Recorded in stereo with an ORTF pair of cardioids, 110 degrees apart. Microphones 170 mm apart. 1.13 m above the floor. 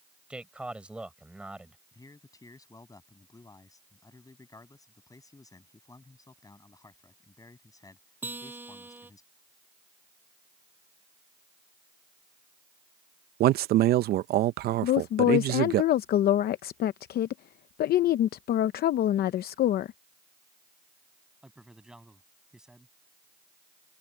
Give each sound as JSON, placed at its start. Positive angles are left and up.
{"t": 0.3, "sound": "a man speaking", "azimuth_deg": -5}
{"t": 1.9, "sound": "a man speaking", "azimuth_deg": 20}
{"t": 8.2, "sound": "a guitar", "azimuth_deg": -10}
{"t": 13.4, "sound": "a man speaking", "azimuth_deg": -65}
{"t": 14.8, "sound": "a woman speaking", "azimuth_deg": 60}
{"t": 21.4, "sound": "a man speaking", "azimuth_deg": -5}